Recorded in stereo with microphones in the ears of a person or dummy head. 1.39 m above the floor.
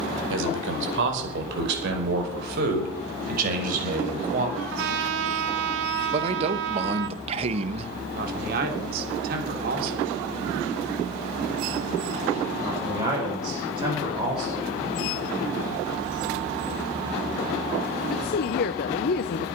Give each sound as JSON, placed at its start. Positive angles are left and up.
{"t": 0.3, "sound": "a man speaking", "side_deg": -75, "distance_m": 4.5}
{"t": 4.6, "sound": "a trumpet", "side_deg": -70, "distance_m": 1.3}
{"t": 6.1, "sound": "a man speaking", "side_deg": -35, "distance_m": 1.3}
{"t": 8.1, "sound": "a man speaking", "side_deg": -55, "distance_m": 3.5}
{"t": 12.6, "sound": "a man speaking", "side_deg": -25, "distance_m": 5.5}
{"t": 18.1, "sound": "a woman speaking", "side_deg": 55, "distance_m": 1.1}